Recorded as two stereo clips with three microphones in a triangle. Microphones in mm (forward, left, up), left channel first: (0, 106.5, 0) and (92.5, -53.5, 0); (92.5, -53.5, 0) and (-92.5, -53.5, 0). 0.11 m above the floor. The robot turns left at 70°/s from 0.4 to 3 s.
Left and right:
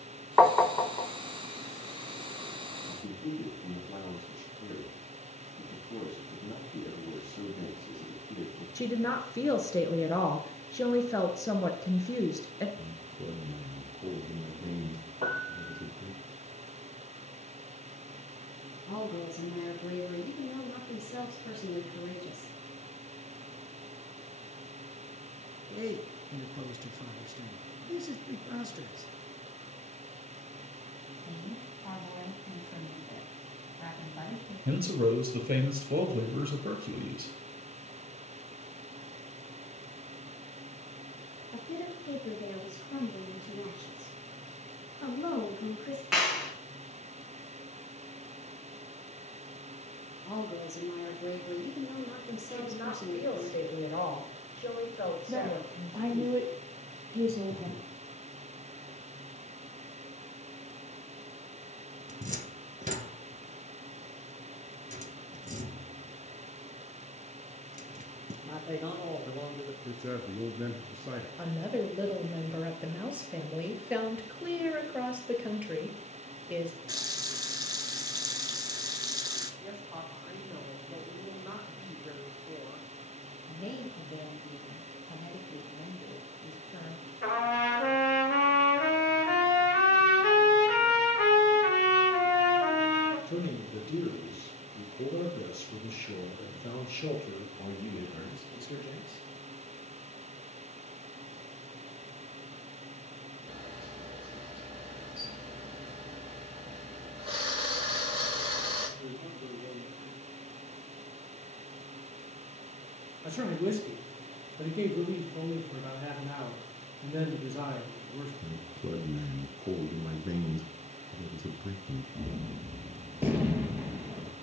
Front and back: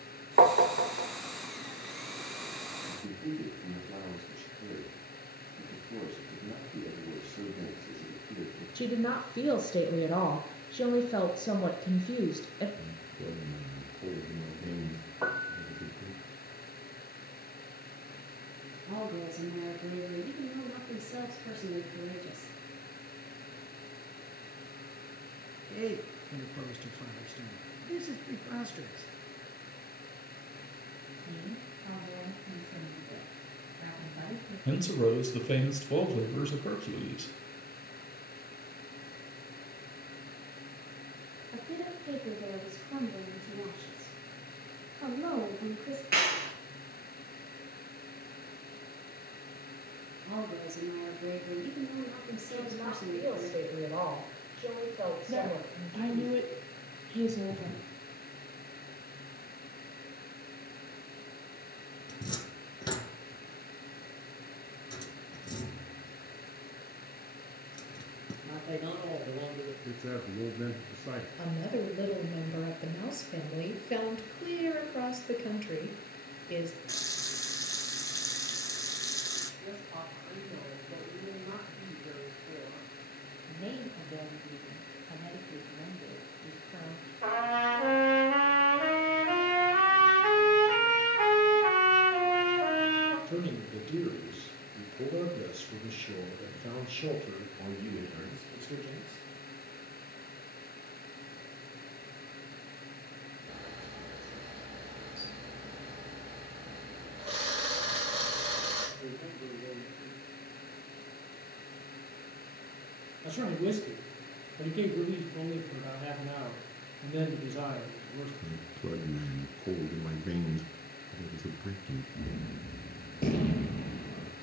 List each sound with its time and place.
0.4 s tapping: 140° right, 1.2 m; by 1.1 s 170° left, 1.2 m
2.9 s a man speaking: 140° left, 5.5 m; by 8.7 s 135° left, 5.5 m
8.8 s a woman speaking: 55° left, 1.4 m
12.8 s a man speaking: 120° right, 2.5 m
15.2 s a piano: 105° right, 1.3 m
18.9 s a woman speaking: 145° left, 4.5 m
25.7 s a man speaking: 105° right, 1.2 m
31.2 s a woman speaking: 160° right, 5.5 m
34.6 s a man speaking: 40° right, 2 m
41.5 s a woman speaking: 125° left, 4 m
46.1 s a clap: 145° right, 5 m
50.2 s a woman speaking: 170° right, 3 m
52.5 s a woman speaking: 125° left, 7 m
55.3 s a woman speaking: 130° right, 3 m
62.1 s a cupboard door: 55° right, 0.9 m
68.5 s a man speaking: 135° right, 3.5 m
69.8 s a man speaking: 115° right, 1.2 m
71.4 s a woman speaking: 20° left, 2 m
76.9 s a running tap: 35° right, 0.8 m
79.6 s a woman speaking: 140° right, 3.5 m
83.5 s a woman speaking: 80° left, 3 m
87.2 s a trumpet: 135° left, 6.5 m
93.3 s a man speaking: 125° left, 3.5 m
97.6 s a man speaking: 145° left, 3.5 m
103.5 s a camera shutter: 120° right, 2 m
109.0 s a man speaking: 100° right, 6.5 m
113.2 s a man speaking: 130° right, 4 m
118.4 s a man speaking: 90° right, 1.2 m
122.2 s a gunshot: 20° left, 1.3 m